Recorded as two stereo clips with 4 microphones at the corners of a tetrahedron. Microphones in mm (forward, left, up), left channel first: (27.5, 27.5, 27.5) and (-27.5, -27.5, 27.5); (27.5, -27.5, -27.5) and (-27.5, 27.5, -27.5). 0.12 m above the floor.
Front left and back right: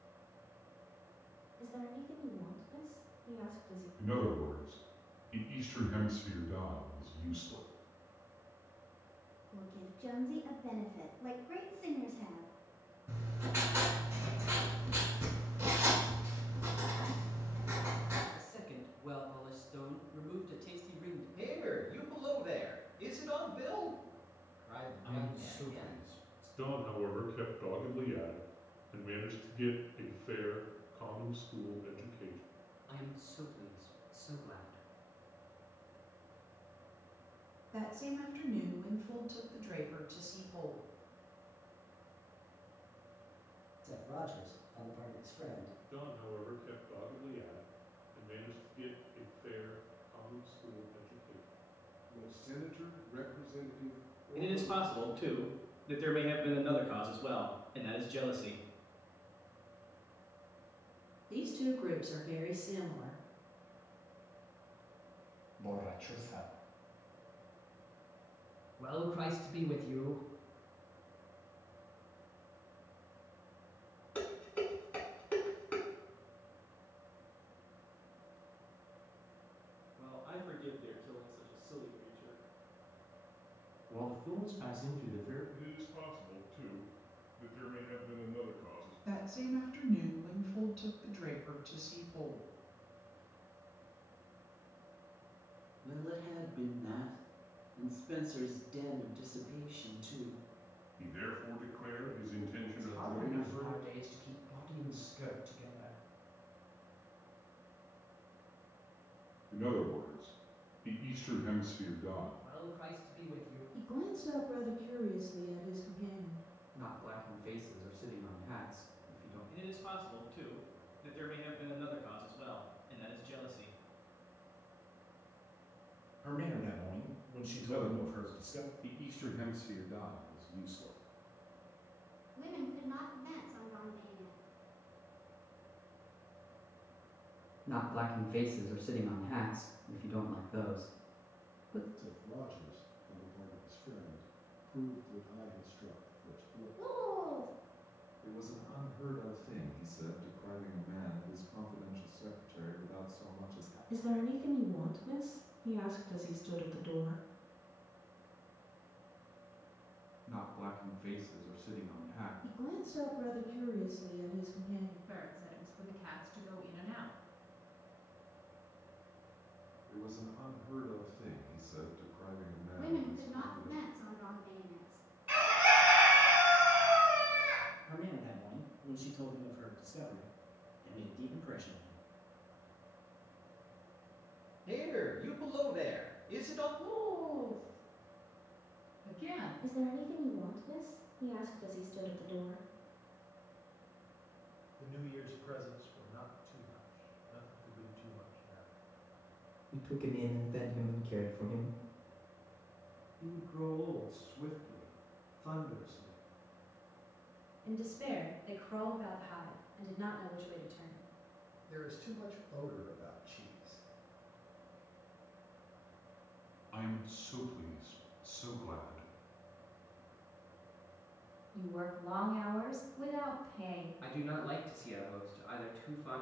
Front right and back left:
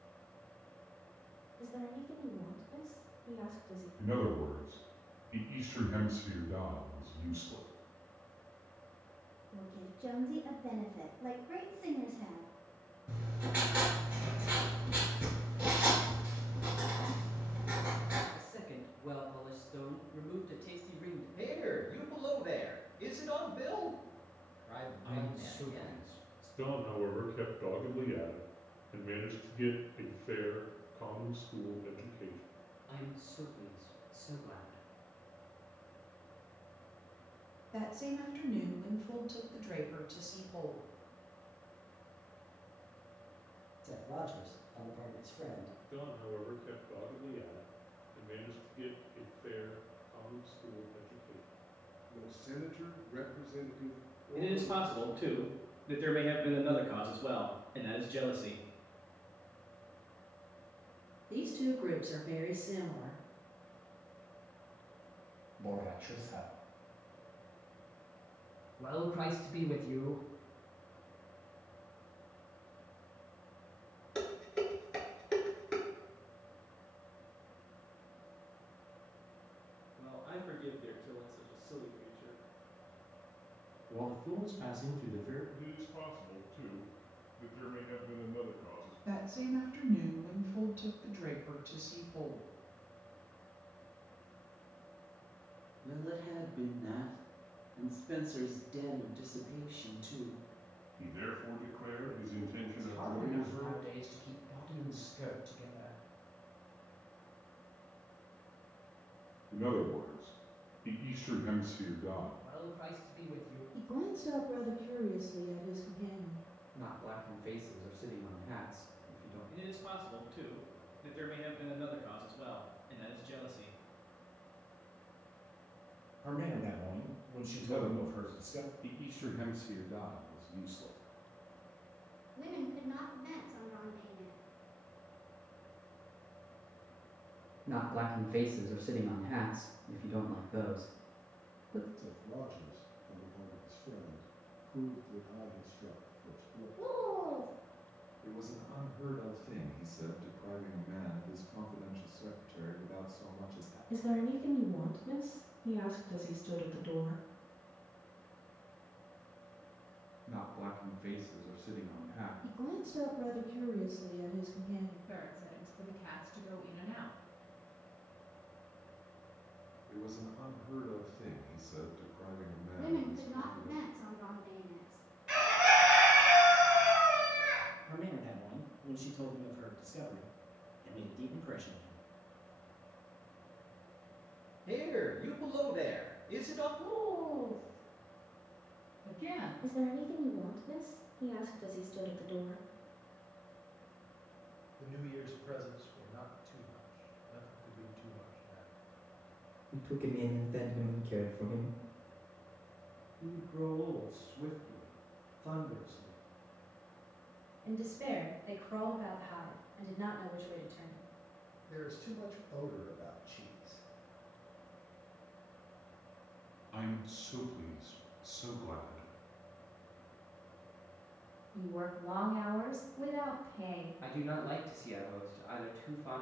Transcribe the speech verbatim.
Is there anything you want, miss? He asked as he... In other words, the Eastern Hemisphere dial is useless. We'll give Jonesy a benefit, like great singers have. A second well-polished stone removed a tasty ring... Here, you below there! Is it on, Bill? Cried the blind man so again. Pleased. Stone, however, kept doggedly at it, and managed to get a fair Kanu school education. I am so pleased, so glad. That same afternoon, Wingfold took the draper to see Pole. Jeff Rogers, on the part of his friend. Stone, however, kept doggedly at it, and managed to get a fair Kanu school education. No senator, representative, or... And it is possible, too, that there may have been another cause as well, and that is jealousy. These two groups are very similar. Borrachosa. Well, Christ be with you. Well, I forgive their killing such a silly creature. While the fool is passing through the fair... And it is possible, too, that there may have been another cause. That same afternoon, Wingfold took the draper to see Pole. Well, it had been that, and Spencer's den of dissipation, too. He therefore declared his intention it's of hard enough nowadays to keep body and skirt together. In other words, the Eastern Hemisphere dial. Well, Christ be with you. He glanced up rather curiously at his companion. Not blackened faces or sitting on hats, if you don't... And it is possible, too, that there may have been another cause as well, and that is jealousy. Her manner that morning, when she told him of her discovery... The Eastern Hemisphere dial was useless. Women could not advance on Ron Bayonet. Not blackened faces or sitting on hats, if you don't like those. But Jeff Rogers, on the part of his friend, proved that I had struck first blood. Fools! It was an unheard of thing, he said, depriving a man of his confidential secretary without so much as... Is there anything you want, miss? He asked as he stood at the door. Not blackened faces or sitting on hats. He glanced up rather curiously at his companion. Ferret settings for the cats to go in and out. It was an unheard of thing, he said, depriving a man... Women could not advance on Ron Bayonets. Her manner that morning, when she told him of her discovery, had made a deep impression on him. Here, you below there. Is it on... Fools! Again. Is there anything you want, miss? He asked as he stood at the door. The New Year's presents were not too much. Nothing could be too much now. We took him in and fed him and cared for him. He would grow old swiftly, thunderously. In despair, they crawled about the hive and did not know which way to turn. There is too much odor about cheese. I am so pleased, so glad. You work long hours without pay. I do not like to see our host either too fond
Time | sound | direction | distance
1.6 | a woman speaking | 5° left | 1.5 m
4.0 | a man speaking | 125° left | 1.9 m
9.5 | a woman speaking | 105° left | 1.4 m
13.1 | writing | 170° right | 1.2 m
18.3 | a man speaking | 15° right | 1.1 m
21.4 | a man speaking | 75° right | 1.1 m
25.0 | a man speaking | 80° left | 1.9 m
26.6 | a man speaking | 10° right | 1.1 m
32.9 | a man speaking | 20° left | 1.6 m
37.7 | a woman speaking | 130° right | 1.1 m
43.8 | a man speaking | 130° right | 1.5 m
45.9 | a man speaking | 165° right | 1.3 m
52.1 | a man speaking | 150° right | 1.3 m
54.4 | a man speaking | 145° left | 1.1 m
61.3 | a woman speaking | 165° left | 1.1 m
65.6 | a man speaking | 105° left | 1.1 m
68.8 | a man speaking | 35° right | 1.5 m
74.2 | dishes clattering | 15° left | 0.8 m
80.0 | a man speaking | 150° right | 1.1 m
83.9 | a man speaking | 155° right | 1.1 m
85.5 | a man speaking | 30° right | 1.3 m
89.0 | a woman speaking | 130° left | 1.6 m
95.8 | a woman speaking | 170° left | 1.1 m
101.0 | a man speaking | 130° left | 1.9 m
102.7 | a woman speaking | 95° right | 1.2 m
109.5 | a man speaking | 5° left | 1.6 m
112.4 | a man speaking | 105° left | 1.7 m
113.7 | a woman speaking | 120° left | 1.7 m
116.7 | a man speaking | 165° left | 1.4 m
119.5 | a man speaking | 75° left | 1.1 m
126.2 | a man speaking | 120° left | 1.8 m
127.6 | a man speaking | straight ahead | 1.9 m
132.4 | a woman speaking | 155° right | 1.2 m
137.7 | a man speaking | 90° left | 1.2 m
142.0 | a man speaking | 155° left | 1.6 m
146.8 | a woman speaking | 10° right | 1.1 m
148.2 | a man speaking | 50° left | 1.8 m
153.9 | a woman speaking | 55° right | 1.4 m
160.3 | a man speaking | 100° left | 1.1 m
162.4 | a woman speaking | 80° left | 1.9 m
165.1 | a woman speaking | 80° right | 1.4 m
169.9 | a man speaking | 135° right | 1.2 m
172.8 | a woman speaking | 90° left | 1.7 m
175.3 | a bird | 165° right | 1.0 m
177.9 | a man speaking | 45° left | 1.9 m
184.7 | a man speaking | 80° right | 1.5 m
186.8 | a woman speaking | 20° right | 1.5 m
189.6 | a woman speaking | 160° right | 1.2 m
194.8 | a man speaking | 45° left | 1.2 m
199.7 | a man speaking | 105° left | 1.8 m
203.2 | a man speaking | 125° left | 1.5 m
207.6 | a woman speaking | 170° left | 1.4 m
211.7 | a man speaking | 65° right | 1.1 m
216.7 | a man speaking | 55° left | 1.1 m
221.5 | a woman speaking | 135° left | 1.6 m
224.0 | a man speaking | 5° right | 1.7 m